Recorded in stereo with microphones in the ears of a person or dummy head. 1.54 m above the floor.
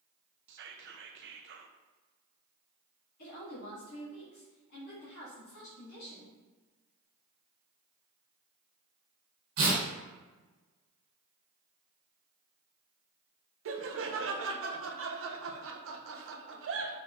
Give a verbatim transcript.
Say to me, Keiko. It only wants three weeks, and with the house in such condition.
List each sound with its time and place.
0.5 s whispering: 55° right (ahead or behind), 0.5 m
3.2 s a woman speaking: 50° left (ahead or behind), 1.9 m
9.6 s tearing paper: 45° right (ahead or behind), 1.9 m
13.7 s laughter: 60° right (ahead or behind), 0.5 m